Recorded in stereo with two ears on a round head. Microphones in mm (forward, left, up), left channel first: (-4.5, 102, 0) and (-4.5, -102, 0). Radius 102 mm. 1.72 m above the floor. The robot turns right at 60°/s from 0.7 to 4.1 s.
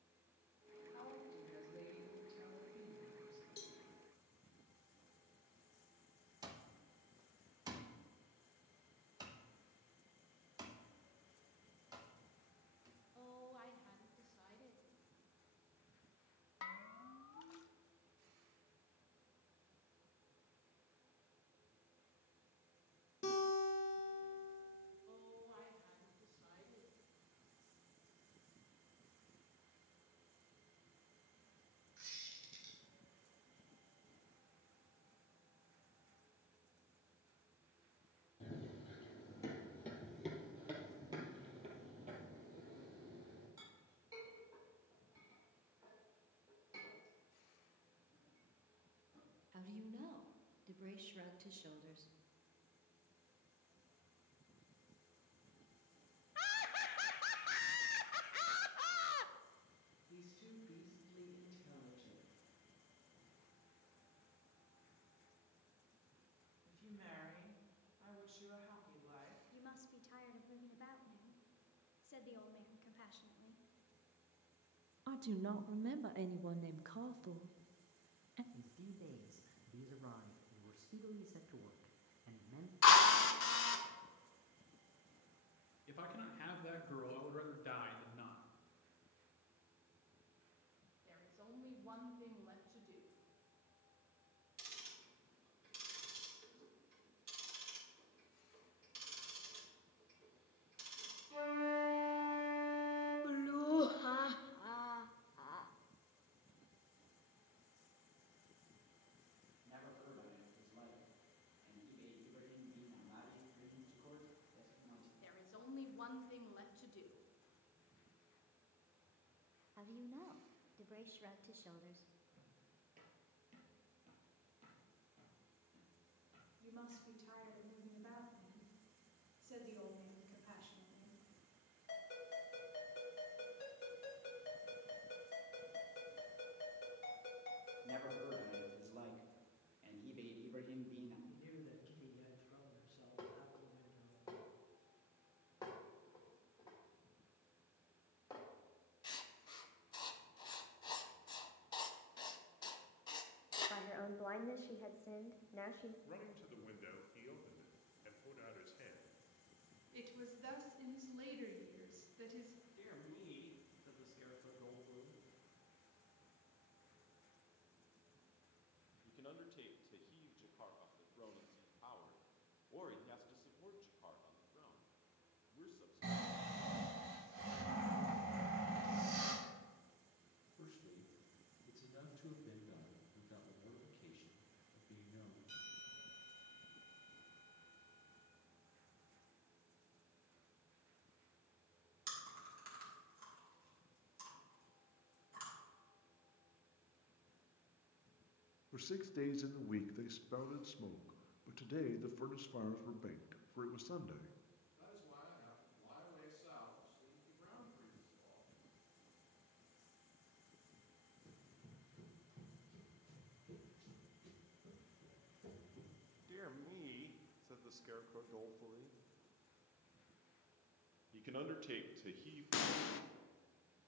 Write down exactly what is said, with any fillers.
How often does Lady Ortella feed the horses? Oh, I hadn't decided. Oh, I hadn't decided. How do you know? Debray shrugged his shoulders. He's too beastly intelligent. If you marry, I wish you a happy life. You must be tired of living about now, said the old man compassionately. I do not remember anyone named Carthor. In few days, these arrived and were speedily set to work, and men... If I cannot have that girl, I would rather die than not. There is only one thing left to do. Blue, ha, ha, ha. Never heard a man of his like. And he gave Ibrahim bin Amadi to bring him to court? Yes, no. There is only one thing left to do. How do you know? Debray shrugged his shoulders. You must be tired of moving about now, said the old man compassionately. Never heard a man of his like. And he bade Ibrahim bin... He knew that Kitty had thrown herself out the window. By her own blindness she had sinned. Now she... Running to the window, he opened it and put out his hand. It was thus in his later years that his... Dear me, said the Scarecrow dolefully. He can undertake to heave G'Kar off the throne and seize power, or he has to support G'Kar on the throne. We're substituting. Firstly, it's enough to have been done without the mortification of being known. For six days in the week they spouted smoke, but today the furnace fires were banked, for it was Sunday. That is why I have to fly away south to sleep with the ground crew this fall. Dear me, said the Scarecrow dolefully. He can undertake to heave...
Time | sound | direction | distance
0.9 | a woman speaking | 135° left | 3 m
3.6 | a cowbell | 45° left (ahead or behind) | 1.9 m
6.4 | an alarm clock | 20° right (ahead or behind) | 1.0 m
13.2 | a woman speaking | 5° left (ahead or behind) | 2 m
16.6 | a bell | 70° left (ahead or behind) | 0.6 m
23.2 | a guitar | 35° left (ahead or behind) | 1.6 m
25.1 | a woman speaking | 60° right (ahead or behind) | 2.5 m
32.0 | a squeak | 65° right (ahead or behind) | 2.5 m
38.4 | running footsteps | 30° left (ahead or behind) | 2.5 m
43.6 | a clink | 15° right (ahead or behind) | 4 m
49.5 | a woman speaking | 40° right (ahead or behind) | 1.1 m
56.4 | laughter | 45° left (ahead or behind) | 0.5 m
60.1 | a woman speaking | 45° left (ahead or behind) | 2.5 m
66.7 | a woman speaking | 30° right (ahead or behind) | 3 m
69.5 | a woman speaking | 55° left (ahead or behind) | 1.0 m
75.1 | a woman speaking | 50° right (ahead or behind) | 0.5 m
78.5 | a man speaking | 65° right (ahead or behind) | 0.6 m
82.8 | a drill | 60° left (ahead or behind) | 1.1 m
85.9 | a man speaking | 40° left (ahead or behind) | 1.3 m
91.0 | a woman speaking | 15° right (ahead or behind) | 1.9 m
94.6 | ticking | 45° right (ahead or behind) | 3 m
101.3 | a flute | 25° right (ahead or behind) | 3.5 m
103.2 | laughter | 20° left (ahead or behind) | 0.5 m
109.6 | a man speaking | 25° right (ahead or behind) | 4.5 m
115.2 | a woman speaking | 55° left (ahead or behind) | 1.1 m
119.8 | a woman speaking | 10° right (ahead or behind) | 0.6 m
122.4 | footsteps | 40° right (ahead or behind) | 2.5 m
126.6 | a woman speaking | 75° right (ahead or behind) | 2.5 m
131.9 | a ringtone | 45° left (ahead or behind) | 3 m
137.8 | a man speaking | 30° right (ahead or behind) | 1.7 m
141.3 | a man speaking | 70° left (ahead or behind) | 2 m
143.2 | dishes clattering | 20° left (ahead or behind) | 2 m
149.0 | writing | 20° left (ahead or behind) | 0.7 m
153.7 | a woman speaking | 10° left (ahead or behind) | 0.8 m
156.1 | a man speaking | 40° left (ahead or behind) | 1.2 m
159.9 | a woman speaking | 60° right (ahead or behind) | 1.7 m
162.8 | a man speaking | 85° left | 1.3 m
169.0 | a man speaking | 25° left (ahead or behind) | 0.9 m
176.0 | snoring | 65° right (ahead or behind) | 2.5 m
180.6 | a man speaking | 60° left (ahead or behind) | 1.5 m
185.5 | a bell | 35° right (ahead or behind) | 4.5 m
192.1 | chewing | 45° right (ahead or behind) | 2.5 m
198.7 | a man speaking | 45° left (ahead or behind) | 0.7 m
204.8 | a man speaking | 50° left (ahead or behind) | 3.5 m
211.2 | running footsteps | 15° right (ahead or behind) | 3 m
216.3 | a man speaking | 15° right (ahead or behind) | 0.7 m
221.1 | a man speaking | 40° right (ahead or behind) | 0.8 m
222.5 | a pop | 60° left (ahead or behind) | 0.7 m